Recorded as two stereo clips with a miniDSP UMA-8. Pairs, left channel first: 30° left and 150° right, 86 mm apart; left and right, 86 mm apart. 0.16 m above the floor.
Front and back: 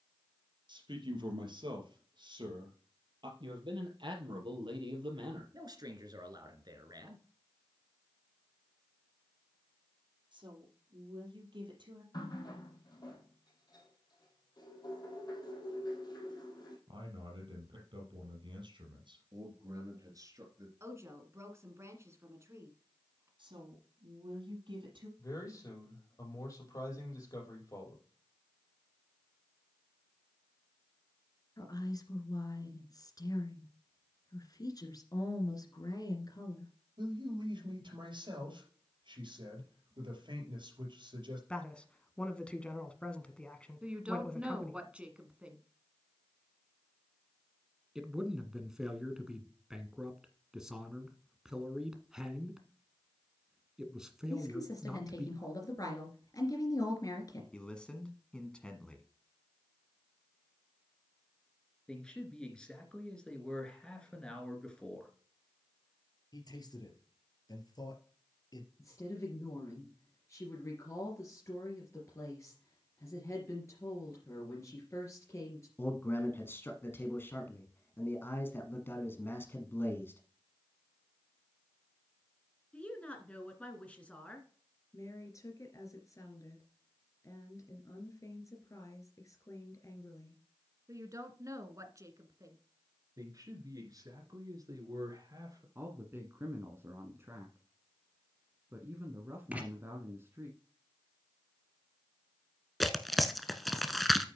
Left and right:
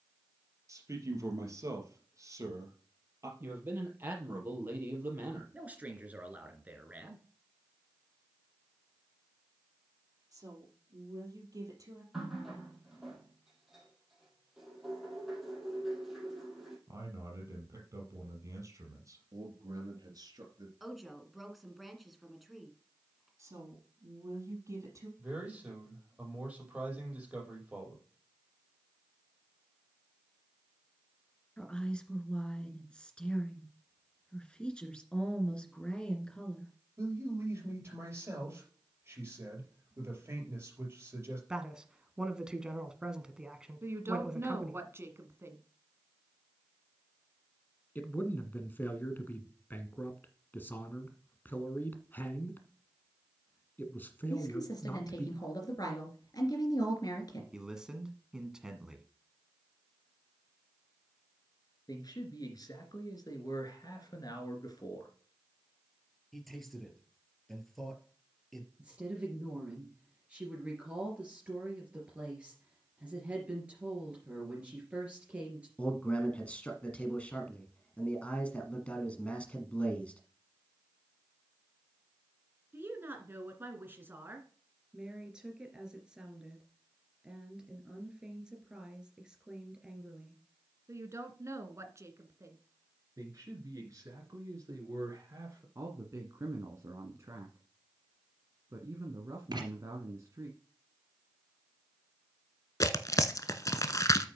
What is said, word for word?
Speaking for myself, sir. You have been an admirable lady of the manor. No strangers are allowed in Veyran. So, will you give it to him? I nodded and picked up one of the instruments. Old Grammon had struck the... Ojo broke some branches from a tree. So, will you give it to him? Very soon, a more surprising discovery followed. Her eyes were wide and staring, her features almost gray in color. Will you leave me to myself? She said, with a faintness which suggested... Battis, one of the two generals present at the action, so you don't know company. What Jacob thinks. It wouldn't have been failure to be bankrupt, dishonored, pilloried, hanged. It was failure He's consistent in taking be... hold of the bridle and giving the old mare a kick. He listened intently. Things should be exactly as they were half an hour before. He tasted it and thought it... Instead of ignoring, she would recall the story of the place as it had been told her when she first came to... Old Grammon had struck the table sharply, and the eyes that looked out of his mask had blazed. Do you not know what my wishes are? Mary took it as it sounded, and in unfeigned surprise exclaimed angrily. So you don't know what Jacob thinks. They should be exactly as they were half... All the big criminals are on the track. But even the rough men out in the street...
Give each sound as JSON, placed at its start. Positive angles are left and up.
{"t": 0.7, "sound": "a man speaking", "azimuth_deg": -140, "distance_m": 3.0}
{"t": 3.4, "sound": "a man speaking", "azimuth_deg": -155, "distance_m": 3.5}
{"t": 5.5, "sound": "a man speaking", "azimuth_deg": -155, "distance_m": 2.0}
{"t": 10.3, "sound": "a woman speaking", "azimuth_deg": -135, "distance_m": 3.5}
{"t": 12.1, "sound": "a running tap", "azimuth_deg": -5, "distance_m": 3.5}
{"t": 16.9, "sound": "a man speaking", "azimuth_deg": -140, "distance_m": 5.0}
{"t": 19.3, "sound": "a man speaking", "azimuth_deg": -120, "distance_m": 3.0}
{"t": 20.8, "sound": "a woman speaking", "azimuth_deg": 180, "distance_m": 1.9}
{"t": 23.4, "sound": "a woman speaking", "azimuth_deg": -135, "distance_m": 4.5}
{"t": 25.2, "sound": "a man speaking", "azimuth_deg": -15, "distance_m": 5.0}
{"t": 31.6, "sound": "a woman speaking", "azimuth_deg": 15, "distance_m": 1.9}
{"t": 37.0, "sound": "a man speaking", "azimuth_deg": -150, "distance_m": 4.5}
{"t": 41.5, "sound": "a man speaking", "azimuth_deg": -25, "distance_m": 1.1}
{"t": 43.8, "sound": "a woman speaking", "azimuth_deg": -85, "distance_m": 1.5}
{"t": 48.0, "sound": "a man speaking", "azimuth_deg": 130, "distance_m": 1.3}
{"t": 54.3, "sound": "a woman speaking", "azimuth_deg": 65, "distance_m": 3.0}
{"t": 57.5, "sound": "a man speaking", "azimuth_deg": -25, "distance_m": 1.1}
{"t": 61.9, "sound": "a man speaking", "azimuth_deg": 110, "distance_m": 2.5}
{"t": 66.3, "sound": "a man speaking", "azimuth_deg": 0, "distance_m": 3.0}
{"t": 68.8, "sound": "a woman speaking", "azimuth_deg": -20, "distance_m": 3.5}
{"t": 75.8, "sound": "a man speaking", "azimuth_deg": 35, "distance_m": 1.1}
{"t": 82.7, "sound": "a woman speaking", "azimuth_deg": -40, "distance_m": 2.0}
{"t": 84.9, "sound": "a woman speaking", "azimuth_deg": -10, "distance_m": 2.5}
{"t": 90.9, "sound": "a woman speaking", "azimuth_deg": -125, "distance_m": 1.5}
{"t": 93.2, "sound": "a man speaking", "azimuth_deg": -130, "distance_m": 2.5}
{"t": 95.8, "sound": "a man speaking", "azimuth_deg": -110, "distance_m": 1.3}
{"t": 99.5, "sound": "writing", "azimuth_deg": -75, "distance_m": 2.5}
{"t": 102.8, "sound": "tearing paper", "azimuth_deg": 120, "distance_m": 0.7}